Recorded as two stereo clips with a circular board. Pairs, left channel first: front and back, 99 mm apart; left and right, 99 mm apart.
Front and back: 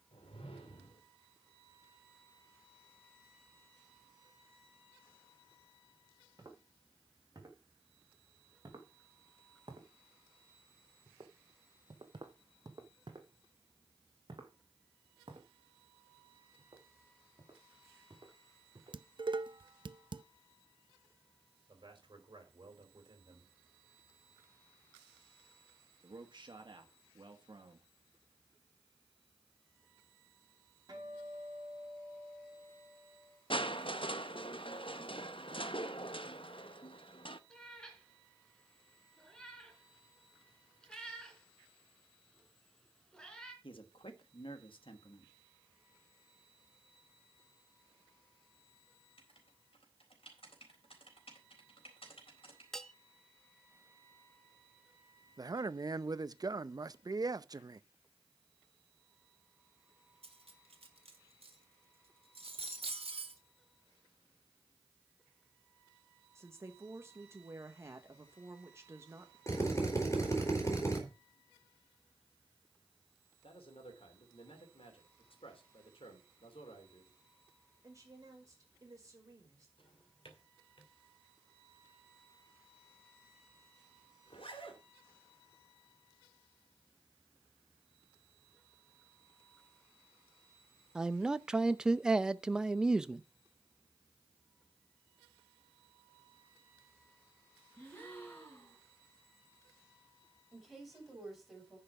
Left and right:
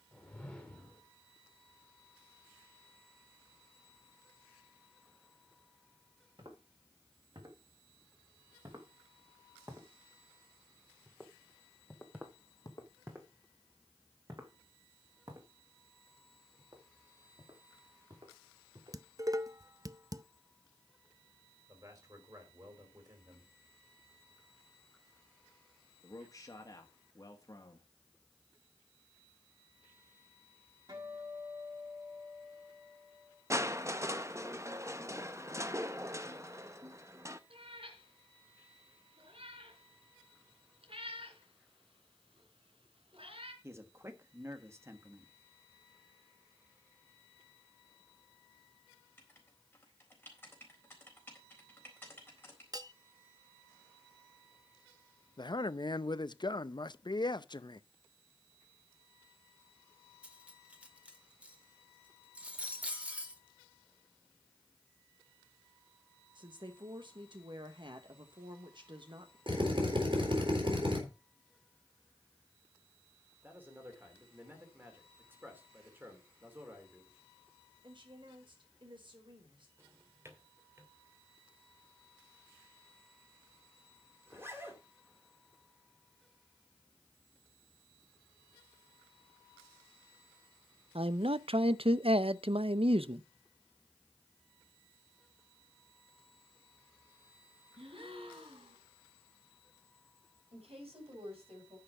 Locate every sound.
0.1 s a whoosh: 10° left, 1.9 m
6.4 s footsteps: 125° right, 5.5 m; by 12.9 s 130° left, 1.8 m
12.1 s footsteps: 160° right, 1.7 m; by 19.0 s 130° right, 5 m
18.9 s dishes clattering: 145° right, 0.5 m
21.7 s a man speaking: 140° right, 4 m
26.0 s a man speaking: 140° left, 1.6 m
30.9 s a guitar: 130° right, 5.5 m
33.5 s crushing: 30° right, 0.7 m
37.5 s a cat meowing: 80° right, 2.5 m
43.6 s a man speaking: 30° right, 1.4 m
49.2 s writing: 20° left, 4 m
52.7 s a bell: 85° right, 0.8 m
55.4 s a man speaking: 130° left, 0.6 m
60.2 s cutlery clinking: 165° right, 1.6 m
66.3 s a woman speaking: 120° right, 1.0 m
69.5 s a drill: 60° right, 3.5 m
73.4 s a man speaking: 20° right, 2.5 m
77.8 s a woman speaking: 125° right, 5 m
79.8 s a drawer: 25° right, 2.5 m
84.3 s a zipper: 25° right, 3 m
91.0 s a man speaking: 100° right, 0.6 m
97.8 s a gasp: 70° right, 3 m
100.5 s a woman speaking: 95° right, 6.5 m